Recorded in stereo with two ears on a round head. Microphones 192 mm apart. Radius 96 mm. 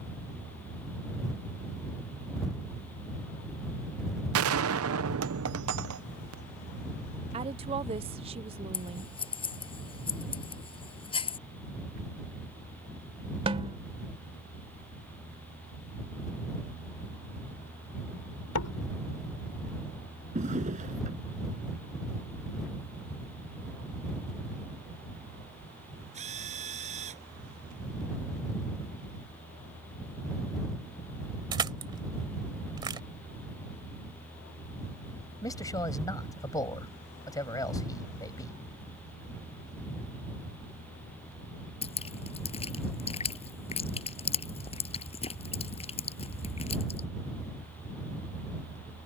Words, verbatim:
Added to all this, she was lonely. Mister Shaw is not a bore, whatever else he may be.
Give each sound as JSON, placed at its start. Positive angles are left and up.
{"t": 4.3, "sound": "a gunshot", "side_deg": -75}
{"t": 7.3, "sound": "a woman speaking", "side_deg": -25}
{"t": 8.7, "sound": "scissors", "side_deg": 25}
{"t": 13.5, "sound": "a snare drum", "side_deg": -25}
{"t": 18.6, "sound": "a door slam", "side_deg": 85}
{"t": 20.4, "sound": "a drawer", "side_deg": -35}
{"t": 26.1, "sound": "a drill", "side_deg": -35}
{"t": 31.5, "sound": "crushing", "side_deg": -20}
{"t": 35.4, "sound": "a man speaking", "side_deg": 20}
{"t": 41.8, "sound": "dripping", "side_deg": 30}